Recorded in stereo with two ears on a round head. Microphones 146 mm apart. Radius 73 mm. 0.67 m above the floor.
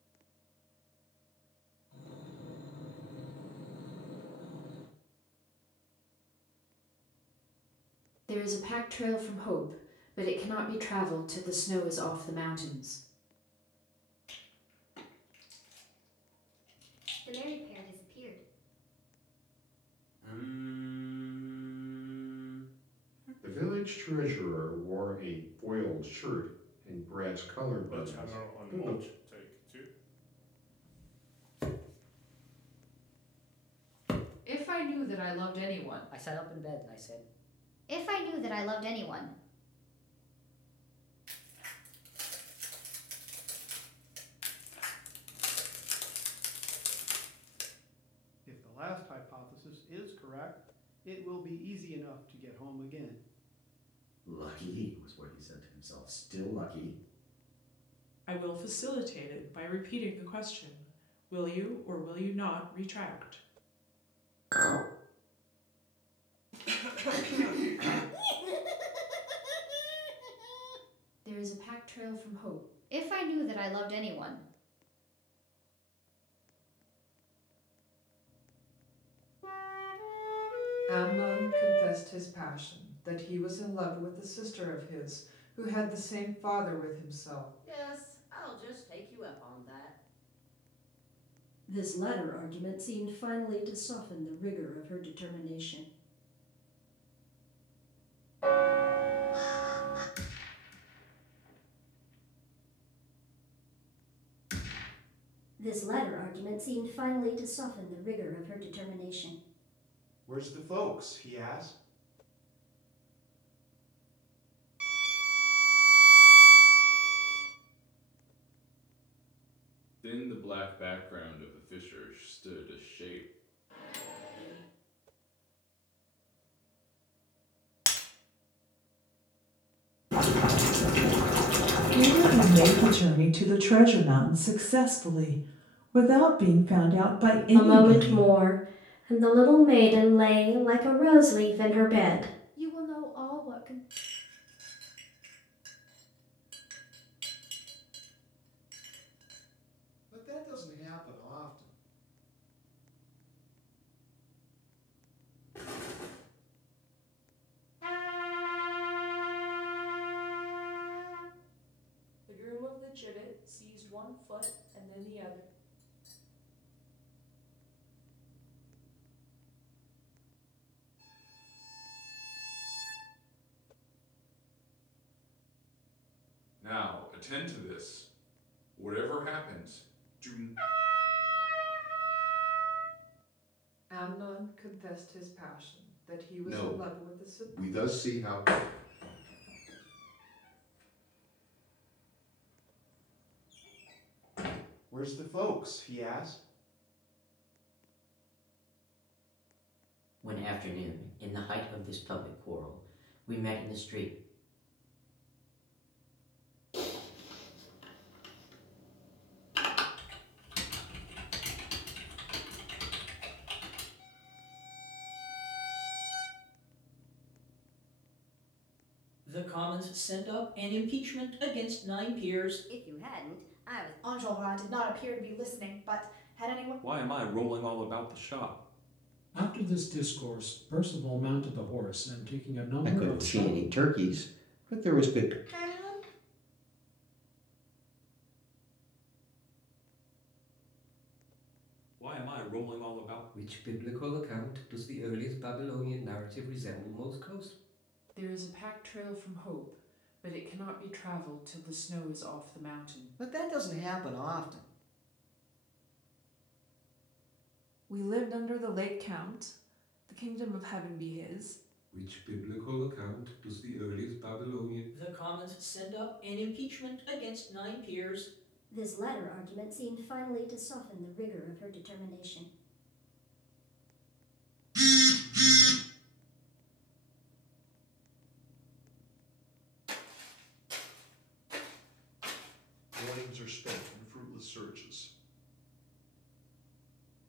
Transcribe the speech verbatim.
There is a packed trail from Hope, but it cannot be traveled till the snow is off the mountains. The married pair has appeared. Um... The village treasurer wore a boiled shirt and brass collar buttons. Let's have our on watch. Take two. If I knew that I loved anyone. I sat up in bed and I said, if I knew that I loved anyone. If the last hypothesis is correct, it will be easy enough to get home again. Lucky was what he said to himself. Still lucky. I will facilitate it by repeating the question. Will you or will you not retract? There is a packed trail from Hope. If I knew that I loved anyone. Amnon confessed his passion, that he was in love with a sister of his, who had the same father with himself. Yes, I'll just take you up on that. This latter argument seemed finally to soften the rigor of her determination. This latter argument seemed finally to soften the rigor of her determination. Where's the folks? He asked. Then the black background of the fissure stood a shape. He made the journey to the treasure mountain successfully, without being found out by anybody. A moment more, and the little maiden lay like a rose leaf in her bed. You will know all what can... But that doesn't happen often. The groom of the gibbet seized one foot and then the other. Now, attend to this. Whatever happens, do not... Amnon confessed his passion, that he was no. in love with the sister. We thus see how... Where's the folks? He asked. One afternoon, in the height of this public quarrel, we met in the street. The Commons sent up an impeachment against nine peers. If you hadn't, I was... Enjolras did not appear to be listening, but had anyone... Why am I rolling all about the shop? After this discourse, Percival mounted the horse and taking a number of... I couldn't see any turkeys, but there was good... Why am I rolling all about... Which biblical account does the earliest Babylonian narrative resemble most closely? There is a packed trail from Hope, but it cannot be traveled till the snow is off the mountain. But that doesn't happen often. We lived under the late Count, the kingdom of heaven be his. Which biblical account does the earliest Babylonian... The Commons sent up an impeachment against nine peers. This latter argument seemed finally to soften the rigor of her determination. Mornings are spent in fruitless searches.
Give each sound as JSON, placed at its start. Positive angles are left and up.
{"t": 1.9, "sound": "breathing", "side_deg": 60, "distance_m": 0.9}
{"t": 8.3, "sound": "a woman speaking", "side_deg": 20, "distance_m": 1.0}
{"t": 14.3, "sound": "a rattle", "side_deg": 45, "distance_m": 1.4}
{"t": 17.2, "sound": "a woman speaking", "side_deg": -65, "distance_m": 1.5}
{"t": 20.2, "sound": "singing", "side_deg": -55, "distance_m": 1.6}
{"t": 23.4, "sound": "a man speaking", "side_deg": -15, "distance_m": 1.9}
{"t": 27.9, "sound": "hammering", "side_deg": 0, "distance_m": 0.7}
{"t": 34.5, "sound": "a woman speaking", "side_deg": 45, "distance_m": 1.2}
{"t": 36.1, "sound": "a man speaking", "side_deg": 5, "distance_m": 0.6}
{"t": 37.9, "sound": "a woman speaking", "side_deg": 5, "distance_m": 0.6}
{"t": 41.3, "sound": "a crack", "side_deg": -55, "distance_m": 1.4}
{"t": 44.4, "sound": "a crack", "side_deg": 40, "distance_m": 0.6}
{"t": 48.5, "sound": "a man speaking", "side_deg": -10, "distance_m": 0.6}
{"t": 54.2, "sound": "a man speaking", "side_deg": 20, "distance_m": 1.5}
{"t": 58.3, "sound": "a woman speaking", "side_deg": 50, "distance_m": 0.8}
{"t": 64.5, "sound": "a clink", "side_deg": -65, "distance_m": 0.5}
{"t": 66.5, "sound": "throat clearing", "side_deg": -45, "distance_m": 0.6}
{"t": 68.1, "sound": "laughter", "side_deg": 20, "distance_m": 0.6}
{"t": 71.2, "sound": "a woman speaking", "side_deg": -20, "distance_m": 0.9}
{"t": 72.9, "sound": "a woman speaking", "side_deg": -40, "distance_m": 0.6}
{"t": 79.4, "sound": "a flute", "side_deg": 35, "distance_m": 0.6}
{"t": 80.9, "sound": "a woman speaking", "side_deg": 20, "distance_m": 1.3}
{"t": 87.6, "sound": "a woman speaking", "side_deg": 15, "distance_m": 1.1}
{"t": 91.7, "sound": "a woman speaking", "side_deg": 35, "distance_m": 0.7}
{"t": 98.4, "sound": "a bell", "side_deg": 10, "distance_m": 0.8}
{"t": 100.2, "sound": "a gunshot", "side_deg": 55, "distance_m": 0.6}
{"t": 105.6, "sound": "a woman speaking", "side_deg": -15, "distance_m": 0.9}
{"t": 110.3, "sound": "a man speaking", "side_deg": -20, "distance_m": 1.2}
{"t": 114.8, "sound": "a violin", "side_deg": -10, "distance_m": 0.7}
{"t": 120.0, "sound": "a man speaking", "side_deg": 15, "distance_m": 0.8}
{"t": 123.7, "sound": "a microwave", "side_deg": 45, "distance_m": 0.7}
{"t": 127.9, "sound": "breaking glass", "side_deg": 15, "distance_m": 0.5}
{"t": 130.1, "sound": "boiling", "side_deg": -25, "distance_m": 1.3}
{"t": 131.9, "sound": "a woman speaking", "side_deg": -35, "distance_m": 0.8}
{"t": 137.5, "sound": "a woman speaking", "side_deg": -15, "distance_m": 0.7}
{"t": 142.6, "sound": "a woman speaking", "side_deg": 25, "distance_m": 0.7}
{"t": 143.9, "sound": "a clink", "side_deg": -30, "distance_m": 0.6}
{"t": 150.1, "sound": "a man speaking", "side_deg": 55, "distance_m": 1.9}
{"t": 155.6, "sound": "an explosion", "side_deg": 15, "distance_m": 0.6}
{"t": 157.8, "sound": "a trumpet", "side_deg": 35, "distance_m": 1.0}
{"t": 162.3, "sound": "a woman speaking", "side_deg": -30, "distance_m": 0.9}
{"t": 164.4, "sound": "tapping", "side_deg": 15, "distance_m": 1.5}
{"t": 171.0, "sound": "a violin", "side_deg": -40, "distance_m": 1.5}
{"t": 176.6, "sound": "a man speaking", "side_deg": -15, "distance_m": 2.0}
{"t": 180.6, "sound": "a trumpet", "side_deg": 50, "distance_m": 1.9}
{"t": 183.9, "sound": "a woman speaking", "side_deg": -10, "distance_m": 1.3}
{"t": 186.4, "sound": "a man speaking", "side_deg": 25, "distance_m": 1.0}
{"t": 188.5, "sound": "a door slam", "side_deg": 65, "distance_m": 0.7}
{"t": 194.9, "sound": "a man speaking", "side_deg": 25, "distance_m": 1.0}
{"t": 200.2, "sound": "a man speaking", "side_deg": -20, "distance_m": 1.6}
{"t": 206.7, "sound": "typing on a keyboard", "side_deg": 35, "distance_m": 0.7}
{"t": 210.0, "sound": "typing on a keyboard", "side_deg": 45, "distance_m": 1.4}
{"t": 214.0, "sound": "a violin", "side_deg": 55, "distance_m": 0.9}
{"t": 219.3, "sound": "a man speaking", "side_deg": -40, "distance_m": 1.1}
{"t": 222.7, "sound": "a woman speaking", "side_deg": -10, "distance_m": 0.5}
{"t": 224.0, "sound": "a woman speaking", "side_deg": -30, "distance_m": 1.3}
{"t": 226.8, "sound": "a man speaking", "side_deg": -25, "distance_m": 0.5}
{"t": 229.3, "sound": "a man speaking", "side_deg": 45, "distance_m": 1.6}
{"t": 232.8, "sound": "a man speaking", "side_deg": -35, "distance_m": 0.6}
{"t": 235.5, "sound": "a child speaking", "side_deg": 10, "distance_m": 0.6}
{"t": 242.0, "sound": "a man speaking", "side_deg": 50, "distance_m": 1.0}
{"t": 243.3, "sound": "a man speaking", "side_deg": -5, "distance_m": 1.1}
{"t": 248.2, "sound": "a woman speaking", "side_deg": -10, "distance_m": 0.9}
{"t": 253.2, "sound": "a man speaking", "side_deg": -5, "distance_m": 0.6}
{"t": 257.9, "sound": "a woman speaking", "side_deg": -25, "distance_m": 0.5}
{"t": 261.9, "sound": "a man speaking", "side_deg": -25, "distance_m": 1.9}
{"t": 264.9, "sound": "a man speaking", "side_deg": 40, "distance_m": 1.7}
{"t": 268.7, "sound": "a woman speaking", "side_deg": 20, "distance_m": 1.1}
{"t": 274.8, "sound": "a phone buzzing", "side_deg": -20, "distance_m": 1.1}
{"t": 279.9, "sound": "footsteps", "side_deg": -35, "distance_m": 0.7}
{"t": 282.9, "sound": "a man speaking", "side_deg": -50, "distance_m": 1.9}